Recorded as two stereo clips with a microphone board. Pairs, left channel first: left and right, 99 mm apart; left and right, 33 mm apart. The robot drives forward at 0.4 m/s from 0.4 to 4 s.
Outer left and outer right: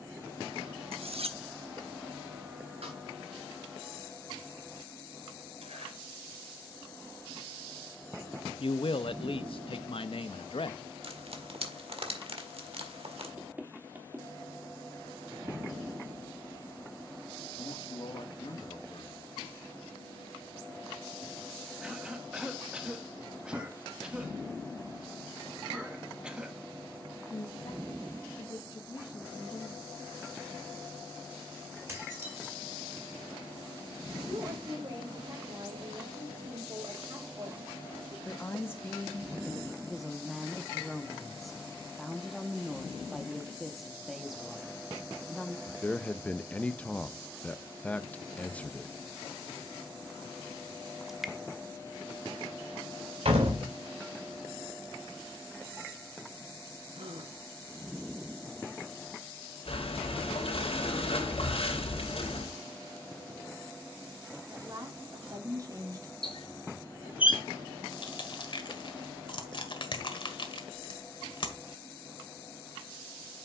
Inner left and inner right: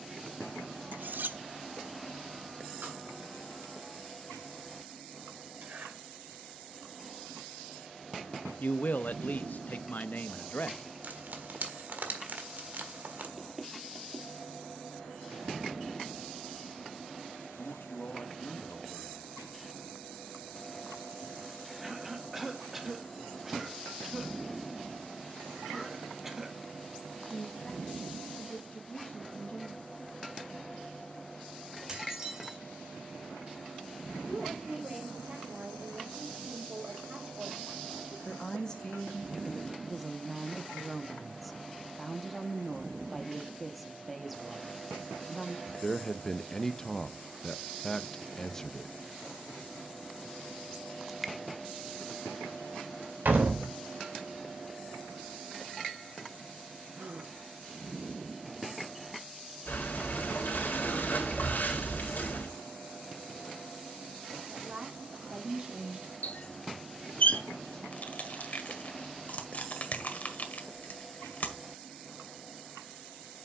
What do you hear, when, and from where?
0.9 s cutlery clinking: 70° right (ahead or behind), 0.5 m; by 1.4 s 75° right (ahead or behind), 0.5 m
2.8 s a snare drum: 80° right, 5.5 m
5.6 s a zipper: 80° right, 5.5 m
8.6 s a man speaking: 60° left (ahead or behind), 0.5 m
11.0 s frying: 70° right (ahead or behind), 1.6 m
13.4 s knocking: 20° right (ahead or behind), 1.3 m
17.6 s a man speaking: 55° left (ahead or behind), 1.3 m
21.8 s a cough: 10° right (ahead or behind), 1.5 m
27.3 s a woman speaking: 45° left (ahead or behind), 1.6 m
31.9 s dishes clattering: 25° right (ahead or behind), 3.5 m
34.3 s a woman speaking: 45° right (ahead or behind), 5 m
38.2 s a woman speaking: 20° left (ahead or behind), 1.0 m
39.9 s a woman speaking: centre (ahead or behind), 1.0 m
45.7 s a man speaking: 15° left (ahead or behind), 0.5 m
51.1 s dripping: centre (ahead or behind), 0.7 m
53.2 s a door slam: 85° right, 2.5 m
56.9 s a gasp: 70° right (ahead or behind), 2 m
59.6 s breathing: 75° left (ahead or behind), 3.5 m
64.5 s a woman speaking: 35° right (ahead or behind), 2 m
66.2 s a squeak: 55° left (ahead or behind), 0.8 m
67.9 s crushing: 55° left (ahead or behind), 1.5 m